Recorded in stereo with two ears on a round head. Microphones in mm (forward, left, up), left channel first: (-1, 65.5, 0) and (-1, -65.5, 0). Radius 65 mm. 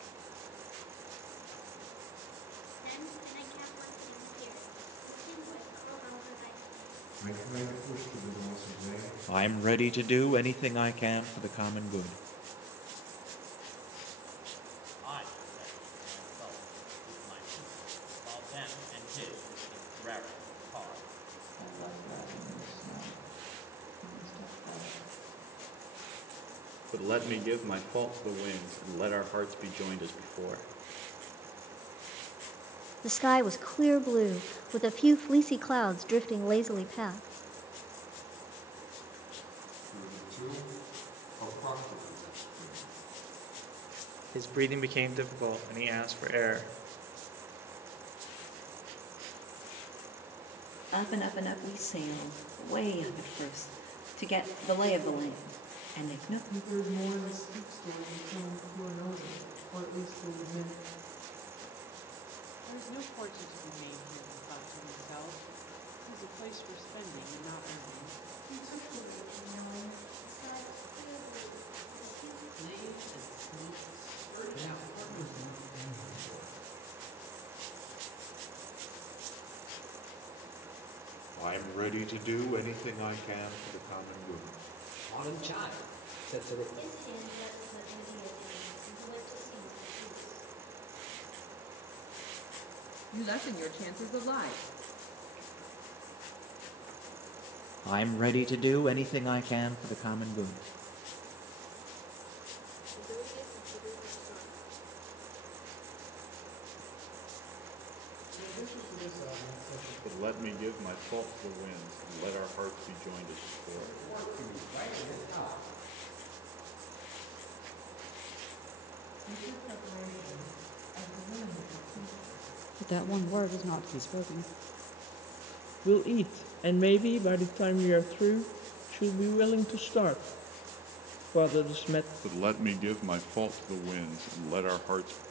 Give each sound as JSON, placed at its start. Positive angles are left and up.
{"t": 2.8, "sound": "a woman speaking", "side_deg": 75, "distance_m": 3.0}
{"t": 7.2, "sound": "a man speaking", "side_deg": 85, "distance_m": 9.0}
{"t": 9.3, "sound": "a man speaking", "side_deg": 45, "distance_m": 0.8}
{"t": 15.0, "sound": "a man speaking", "side_deg": -5, "distance_m": 5.5}
{"t": 21.6, "sound": "a woman speaking", "side_deg": 45, "distance_m": 8.0}
{"t": 26.9, "sound": "a man speaking", "side_deg": -50, "distance_m": 1.3}
{"t": 33.0, "sound": "a woman speaking", "side_deg": 5, "distance_m": 0.6}
{"t": 39.9, "sound": "a man speaking", "side_deg": 35, "distance_m": 8.5}
{"t": 44.3, "sound": "a man speaking", "side_deg": -70, "distance_m": 1.0}
{"t": 50.9, "sound": "a woman speaking", "side_deg": 45, "distance_m": 2.0}
{"t": 56.5, "sound": "a woman speaking", "side_deg": 35, "distance_m": 7.0}
{"t": 62.7, "sound": "a woman speaking", "side_deg": 25, "distance_m": 3.0}
{"t": 68.5, "sound": "a woman speaking", "side_deg": 70, "distance_m": 8.5}
{"t": 70.2, "sound": "a woman speaking", "side_deg": 55, "distance_m": 6.0}
{"t": 72.6, "sound": "a woman speaking", "side_deg": 55, "distance_m": 8.5}
{"t": 74.5, "sound": "a man speaking", "side_deg": 40, "distance_m": 4.0}
{"t": 81.4, "sound": "a man speaking", "side_deg": 40, "distance_m": 2.5}
{"t": 85.1, "sound": "a man speaking", "side_deg": 40, "distance_m": 4.5}
{"t": 86.8, "sound": "a woman speaking", "side_deg": 35, "distance_m": 7.5}
{"t": 93.1, "sound": "a woman speaking", "side_deg": 80, "distance_m": 2.0}
{"t": 97.8, "sound": "a man speaking", "side_deg": 30, "distance_m": 0.8}
{"t": 103.0, "sound": "a woman speaking", "side_deg": 15, "distance_m": 4.5}
{"t": 108.3, "sound": "a man speaking", "side_deg": 65, "distance_m": 5.0}
{"t": 110.0, "sound": "a man speaking", "side_deg": -45, "distance_m": 1.4}
{"t": 113.8, "sound": "a man speaking", "side_deg": 70, "distance_m": 7.5}
{"t": 119.3, "sound": "a woman speaking", "side_deg": 25, "distance_m": 7.0}
{"t": 122.8, "sound": "a woman speaking", "side_deg": 40, "distance_m": 0.7}
{"t": 125.8, "sound": "a woman speaking", "side_deg": 45, "distance_m": 0.6}
{"t": 132.2, "sound": "a man speaking", "side_deg": -45, "distance_m": 0.8}